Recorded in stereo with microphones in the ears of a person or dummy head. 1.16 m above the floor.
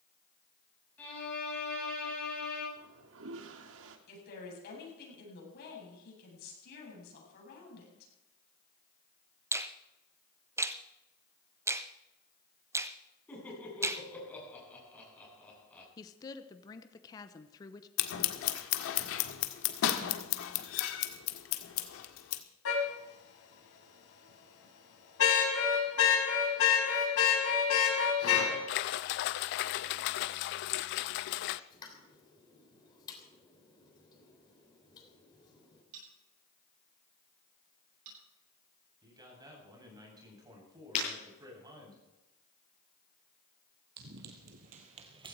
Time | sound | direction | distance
1.0 | a violin | 10° left (ahead or behind) | 7.5 m
2.8 | a toilet flushing | 80° right | 1.8 m
4.1 | a woman speaking | 50° left (ahead or behind) | 8.5 m
9.5 | a finger snap | 10° right (ahead or behind) | 0.7 m
13.3 | laughter | 10° left (ahead or behind) | 8.5 m
16.0 | a woman speaking | 25° left (ahead or behind) | 1.0 m
18.0 | scissors | 75° left (ahead or behind) | 1.6 m
22.6 | a car horn | 75° left (ahead or behind) | 5 m
28.7 | a splash | 55° left (ahead or behind) | 0.5 m
31.7 | a pop | 20° left (ahead or behind) | 3.5 m
35.9 | a bell | 40° right (ahead or behind) | 10 m
39.0 | a man speaking | 25° right (ahead or behind) | 8.5 m
41.0 | breaking glass | 40° left (ahead or behind) | 8.5 m
44.0 | running footsteps | 50° right (ahead or behind) | 2 m